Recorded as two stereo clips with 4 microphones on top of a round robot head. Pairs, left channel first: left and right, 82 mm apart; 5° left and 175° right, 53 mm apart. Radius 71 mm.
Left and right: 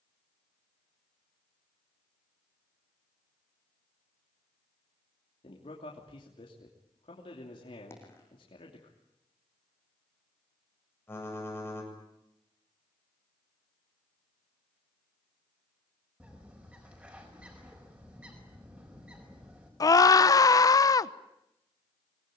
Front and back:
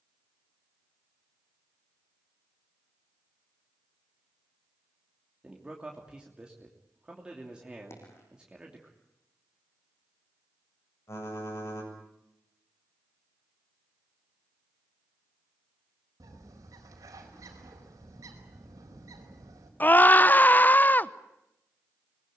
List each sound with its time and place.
5.4 s a man speaking: 110° left, 3 m
7.9 s a dropped coin: 30° left, 6.5 m
11.1 s typing on a keyboard: 25° left, 7.5 m
16.2 s a bird: 165° right, 5 m
19.8 s a scream: 55° left, 1.0 m